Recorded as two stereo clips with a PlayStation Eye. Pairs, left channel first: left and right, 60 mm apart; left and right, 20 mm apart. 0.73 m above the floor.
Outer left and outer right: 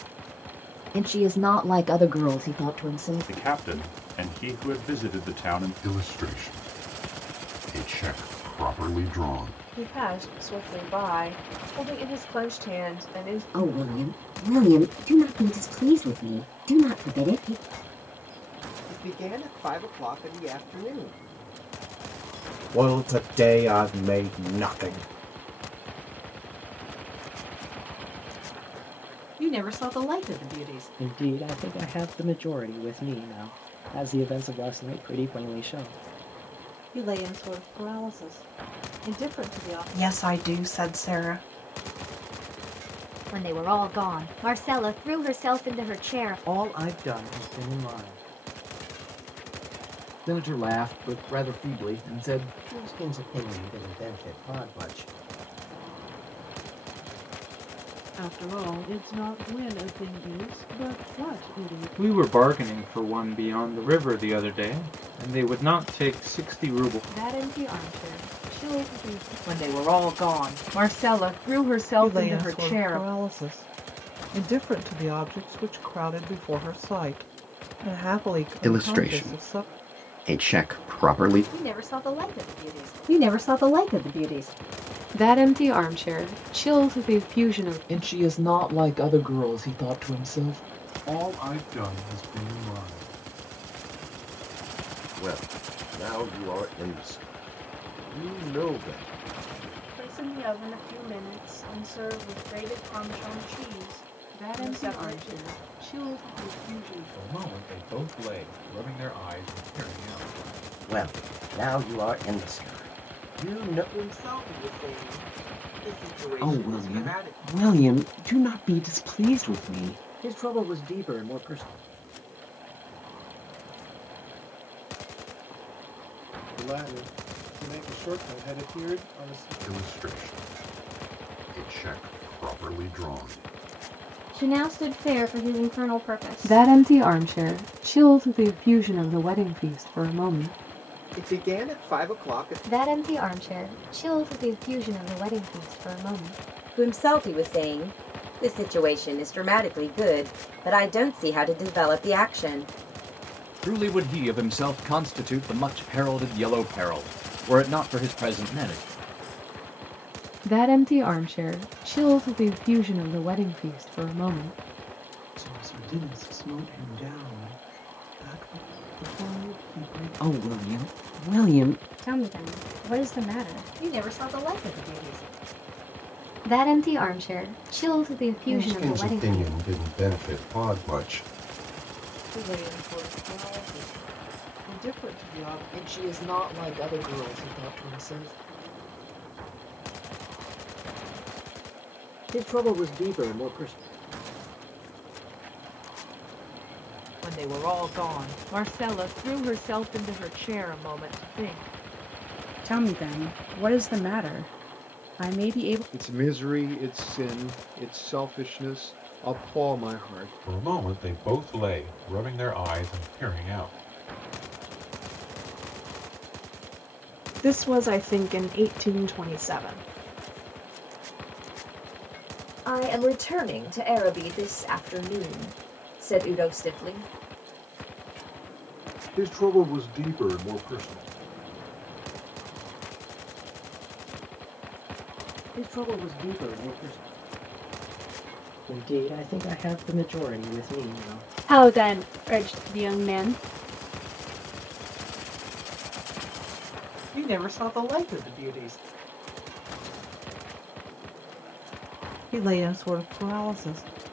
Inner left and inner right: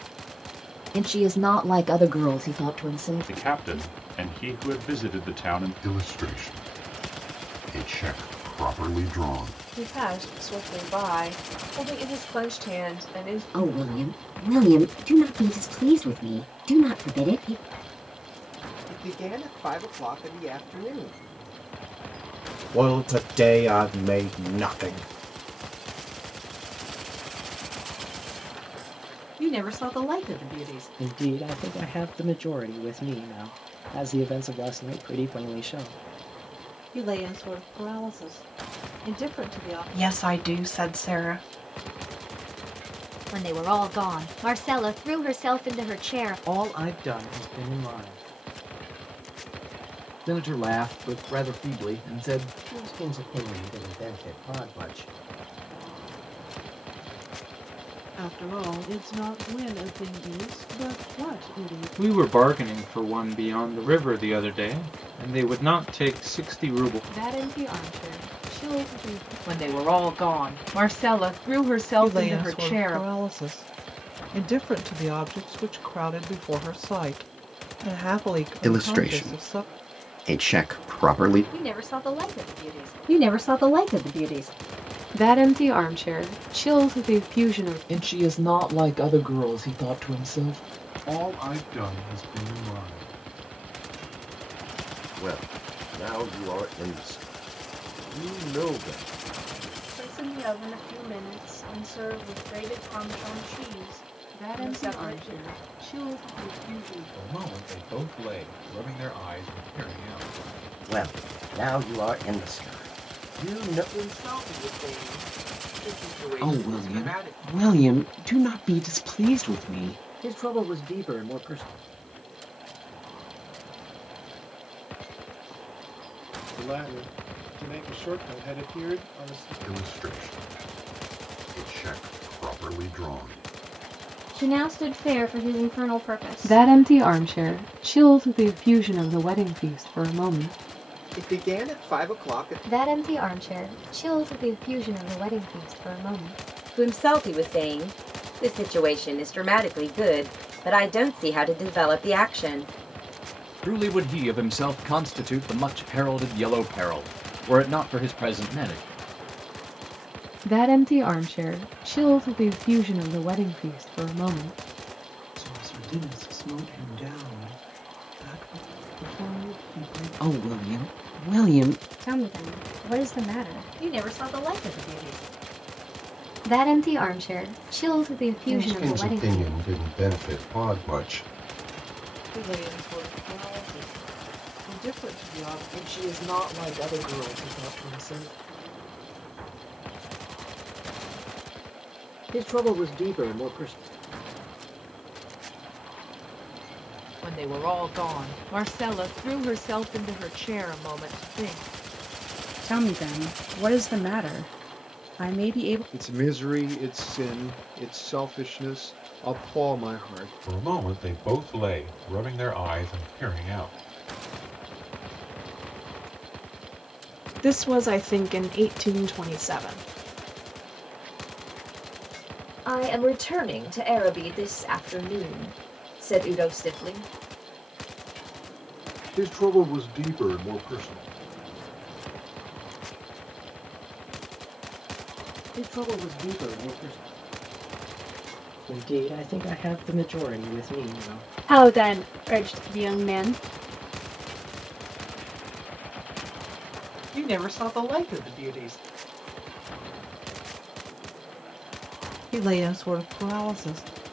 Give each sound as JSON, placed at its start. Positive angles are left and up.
{"t": 0.9, "sound": "a woman speaking", "side_deg": -35, "distance_m": 0.9}
{"t": 3.3, "sound": "a man speaking", "side_deg": 40, "distance_m": 0.8}
{"t": 5.8, "sound": "a man speaking", "side_deg": -10, "distance_m": 1.9}
{"t": 9.8, "sound": "a woman speaking", "side_deg": 40, "distance_m": 1.3}
{"t": 13.5, "sound": "a woman speaking", "side_deg": -45, "distance_m": 1.4}
{"t": 18.9, "sound": "a man speaking", "side_deg": -20, "distance_m": 1.2}
{"t": 22.7, "sound": "a man speaking", "side_deg": -35, "distance_m": 0.7}
{"t": 29.4, "sound": "a woman speaking", "side_deg": -5, "distance_m": 1.2}
{"t": 31.0, "sound": "a man speaking", "side_deg": 25, "distance_m": 0.6}
{"t": 36.9, "sound": "a woman speaking", "side_deg": -40, "distance_m": 1.5}
{"t": 39.9, "sound": "a woman speaking", "side_deg": 60, "distance_m": 1.2}
{"t": 43.3, "sound": "a woman speaking", "side_deg": -35, "distance_m": 0.7}
{"t": 46.5, "sound": "a man speaking", "side_deg": -40, "distance_m": 0.7}
{"t": 50.3, "sound": "a man speaking", "side_deg": 30, "distance_m": 1.3}
{"t": 52.7, "sound": "a man speaking", "side_deg": 10, "distance_m": 1.3}
{"t": 58.2, "sound": "a woman speaking", "side_deg": 30, "distance_m": 0.7}
{"t": 62.0, "sound": "a man speaking", "side_deg": -30, "distance_m": 1.0}
{"t": 67.1, "sound": "a woman speaking", "side_deg": -25, "distance_m": 1.0}
{"t": 69.5, "sound": "a woman speaking", "side_deg": 45, "distance_m": 1.5}
{"t": 72.0, "sound": "a woman speaking", "side_deg": -40, "distance_m": 0.6}
{"t": 78.6, "sound": "a man speaking", "side_deg": -20, "distance_m": 0.5}
{"t": 81.5, "sound": "a woman speaking", "side_deg": 50, "distance_m": 1.1}
{"t": 83.1, "sound": "a woman speaking", "side_deg": -40, "distance_m": 1.3}
{"t": 85.1, "sound": "a woman speaking", "side_deg": -5, "distance_m": 0.6}
{"t": 87.9, "sound": "a woman speaking", "side_deg": 5, "distance_m": 1.4}
{"t": 91.1, "sound": "a man speaking", "side_deg": -10, "distance_m": 1.9}
{"t": 95.2, "sound": "a man speaking", "side_deg": 0, "distance_m": 0.7}
{"t": 100.0, "sound": "a woman speaking", "side_deg": -20, "distance_m": 1.7}
{"t": 104.3, "sound": "a woman speaking", "side_deg": -10, "distance_m": 2.0}
{"t": 107.2, "sound": "a man speaking", "side_deg": 20, "distance_m": 1.2}
{"t": 110.9, "sound": "a man speaking", "side_deg": 15, "distance_m": 1.1}
{"t": 113.9, "sound": "a woman speaking", "side_deg": -55, "distance_m": 1.4}
{"t": 116.4, "sound": "a woman speaking", "side_deg": 35, "distance_m": 0.7}
{"t": 120.2, "sound": "a man speaking", "side_deg": 10, "distance_m": 1.5}
{"t": 126.6, "sound": "a man speaking", "side_deg": -60, "distance_m": 1.1}
{"t": 129.6, "sound": "a man speaking", "side_deg": -15, "distance_m": 1.7}
{"t": 134.3, "sound": "a woman speaking", "side_deg": -10, "distance_m": 0.7}
{"t": 136.4, "sound": "a woman speaking", "side_deg": -45, "distance_m": 0.7}
{"t": 141.2, "sound": "a man speaking", "side_deg": -25, "distance_m": 1.3}
{"t": 142.7, "sound": "a woman speaking", "side_deg": 10, "distance_m": 0.9}
{"t": 146.8, "sound": "a woman speaking", "side_deg": 55, "distance_m": 0.9}
{"t": 153.7, "sound": "a man speaking", "side_deg": -15, "distance_m": 0.6}
{"t": 160.4, "sound": "a woman speaking", "side_deg": -5, "distance_m": 0.5}
{"t": 165.4, "sound": "a woman speaking", "side_deg": -25, "distance_m": 1.4}
{"t": 170.2, "sound": "a woman speaking", "side_deg": 30, "distance_m": 0.6}
{"t": 172.0, "sound": "a woman speaking", "side_deg": 10, "distance_m": 1.1}
{"t": 173.8, "sound": "a woman speaking", "side_deg": -60, "distance_m": 1.5}
{"t": 176.4, "sound": "a woman speaking", "side_deg": 15, "distance_m": 1.3}
{"t": 178.5, "sound": "a man speaking", "side_deg": -10, "distance_m": 1.7}
{"t": 182.3, "sound": "a woman speaking", "side_deg": 50, "distance_m": 1.1}
{"t": 185.7, "sound": "a woman speaking", "side_deg": -10, "distance_m": 1.5}
{"t": 192.3, "sound": "a man speaking", "side_deg": 5, "distance_m": 1.6}
{"t": 197.2, "sound": "a woman speaking", "side_deg": -30, "distance_m": 0.5}
{"t": 202.7, "sound": "a woman speaking", "side_deg": -20, "distance_m": 0.6}
{"t": 205.9, "sound": "a man speaking", "side_deg": -20, "distance_m": 0.6}
{"t": 210.5, "sound": "a man speaking", "side_deg": -15, "distance_m": 1.7}
{"t": 217.4, "sound": "a woman speaking", "side_deg": -35, "distance_m": 0.5}
{"t": 222.7, "sound": "a woman speaking", "side_deg": 45, "distance_m": 1.0}
{"t": 229.2, "sound": "a man speaking", "side_deg": -20, "distance_m": 1.8}
{"t": 235.6, "sound": "a man speaking", "side_deg": -10, "distance_m": 1.1}
{"t": 238.7, "sound": "a man speaking", "side_deg": 25, "distance_m": 1.1}
{"t": 241.5, "sound": "a woman speaking", "side_deg": 10, "distance_m": 0.9}
{"t": 247.1, "sound": "a woman speaking", "side_deg": -50, "distance_m": 1.2}
{"t": 252.3, "sound": "a woman speaking", "side_deg": -40, "distance_m": 0.7}